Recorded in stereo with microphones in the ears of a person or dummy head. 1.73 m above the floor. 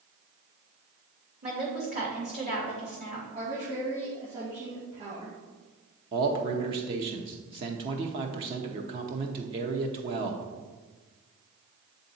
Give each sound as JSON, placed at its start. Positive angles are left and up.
{"t": 1.4, "sound": "a woman speaking", "side_deg": -45, "distance_m": 2.5}
{"t": 3.3, "sound": "a woman speaking", "side_deg": -35, "distance_m": 3.0}
{"t": 6.1, "sound": "a man speaking", "side_deg": -25, "distance_m": 0.7}